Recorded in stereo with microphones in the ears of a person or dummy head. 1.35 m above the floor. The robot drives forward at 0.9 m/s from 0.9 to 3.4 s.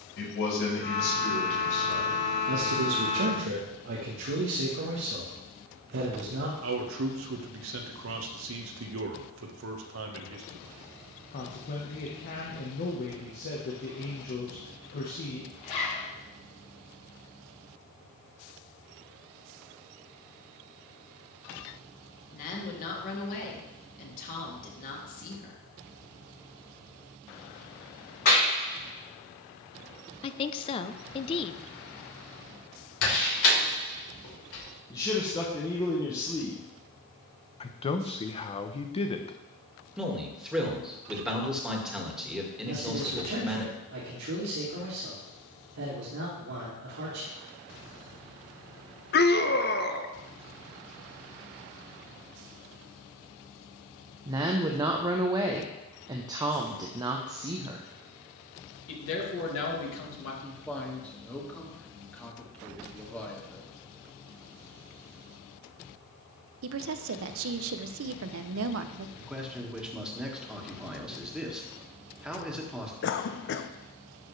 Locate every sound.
0.2 s a man speaking: 60° left (ahead or behind), 5 m; by 2.1 s 70° left (ahead or behind), 4.5 m
2.5 s a man speaking: 80° right, 1.2 m; by 6.5 s 60° right (ahead or behind), 1.4 m
6.6 s a man speaking: 70° right (ahead or behind), 1.4 m
11.3 s a man speaking: 45° left (ahead or behind), 1.3 m
15.6 s a zipper: 35° left (ahead or behind), 1.7 m
22.3 s a woman speaking: 40° left (ahead or behind), 2.5 m
28.2 s a clap: 45° left (ahead or behind), 4.5 m
30.2 s a woman speaking: 25° left (ahead or behind), 0.6 m
33.0 s a door slam: 75° left (ahead or behind), 3.5 m
34.9 s a man speaking: 15° left (ahead or behind), 1.4 m
37.6 s a man speaking: 25° left (ahead or behind), 0.8 m
40.0 s a man speaking: 10° right (ahead or behind), 1.8 m
42.6 s a man speaking: 80° right, 2.5 m
49.1 s a scream: 40° left (ahead or behind), 0.6 m
54.2 s a woman speaking: 20° right (ahead or behind), 0.8 m
58.9 s a man speaking: 65° left (ahead or behind), 2 m
60.4 s a man speaking: centre (ahead or behind), 1.7 m
66.6 s a woman speaking: 75° right (ahead or behind), 0.7 m
69.2 s a man speaking: 10° right (ahead or behind), 1.6 m
73.0 s a cough: 55° left (ahead or behind), 0.7 m